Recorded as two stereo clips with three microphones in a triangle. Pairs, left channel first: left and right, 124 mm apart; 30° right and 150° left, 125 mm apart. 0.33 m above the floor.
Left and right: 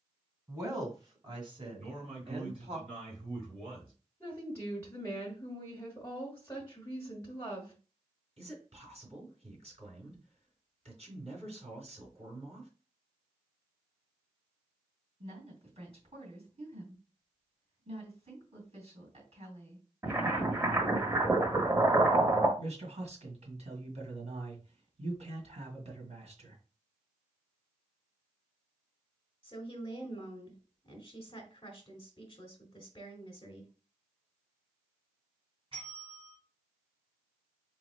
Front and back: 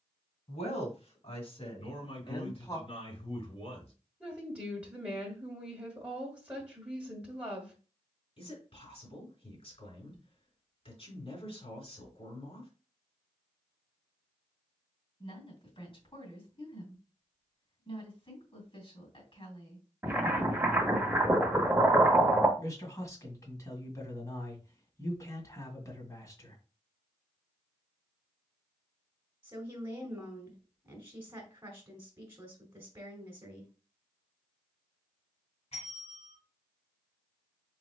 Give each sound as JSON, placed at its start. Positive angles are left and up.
{"t": 0.5, "sound": "a woman speaking", "azimuth_deg": -35, "distance_m": 2.0}
{"t": 1.8, "sound": "a man speaking", "azimuth_deg": -50, "distance_m": 3.0}
{"t": 4.2, "sound": "a woman speaking", "azimuth_deg": 95, "distance_m": 1.2}
{"t": 8.4, "sound": "a man speaking", "azimuth_deg": -65, "distance_m": 3.0}
{"t": 15.2, "sound": "a woman speaking", "azimuth_deg": -70, "distance_m": 3.0}
{"t": 20.0, "sound": "boiling", "azimuth_deg": -150, "distance_m": 1.0}
{"t": 22.6, "sound": "a man speaking", "azimuth_deg": -90, "distance_m": 1.9}
{"t": 29.4, "sound": "a woman speaking", "azimuth_deg": 105, "distance_m": 1.3}
{"t": 35.7, "sound": "a bell", "azimuth_deg": -50, "distance_m": 2.0}